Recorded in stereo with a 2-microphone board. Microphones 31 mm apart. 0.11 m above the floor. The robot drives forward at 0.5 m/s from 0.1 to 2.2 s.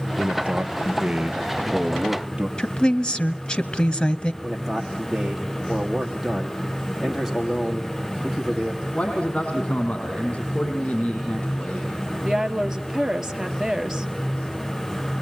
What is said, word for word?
In a thought conveyed or work done. Chipley's or Chipley's, I think. In a thought conveyed or work done. Enters alone into the day. Wife was about to become a mother and was accordingly needed. The idlers of Paris had theirs.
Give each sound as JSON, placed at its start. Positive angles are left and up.
{"t": 0.2, "sound": "a man speaking", "side_deg": -45, "distance_m": 2.5}
{"t": 2.6, "sound": "a woman speaking", "side_deg": 25, "distance_m": 1.2}
{"t": 4.4, "sound": "a man speaking", "side_deg": -10, "distance_m": 5.0}
{"t": 8.9, "sound": "a man speaking", "side_deg": 40, "distance_m": 4.0}
{"t": 12.2, "sound": "a woman speaking", "side_deg": -15, "distance_m": 1.9}